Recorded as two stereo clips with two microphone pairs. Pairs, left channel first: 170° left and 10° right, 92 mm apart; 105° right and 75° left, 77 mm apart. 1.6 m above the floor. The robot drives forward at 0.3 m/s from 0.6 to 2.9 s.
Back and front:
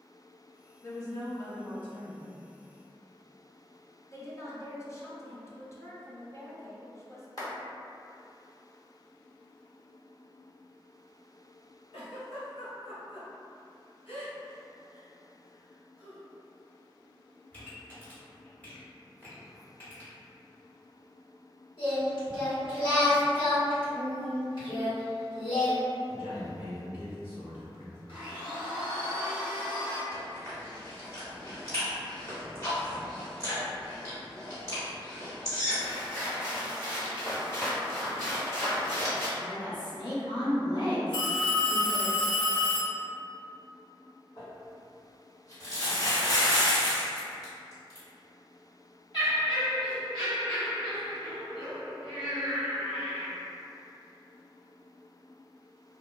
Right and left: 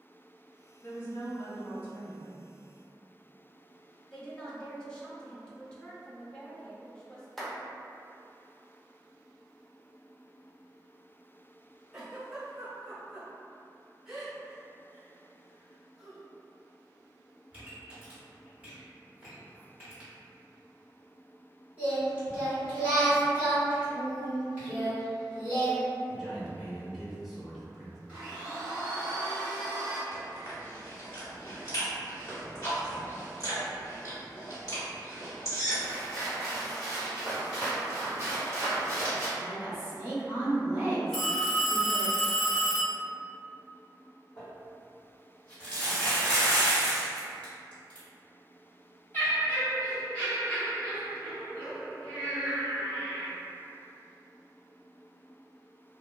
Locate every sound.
0.8 s a woman speaking: 145° right, 0.5 m; by 2.4 s 165° right, 0.9 m
4.1 s a woman speaking: 165° right, 0.5 m
7.4 s a clap: 175° left, 0.9 m
11.9 s a giggle: 160° left, 0.6 m
17.5 s a pop: 125° left, 0.9 m
21.8 s singing: 145° left, 1.5 m
26.1 s a man speaking: 160° left, 1.1 m
28.1 s a blender: 150° left, 1.2 m
30.1 s chewing: 145° right, 1.5 m
35.8 s footsteps: 170° right, 1.7 m; by 39.3 s 115° left, 2.5 m
39.4 s a woman speaking: 135° left, 0.8 m
41.1 s a phone ringing: 170° left, 1.4 m
44.4 s crumpling: 170° right, 1.4 m
49.1 s laughter: 170° right, 1.7 m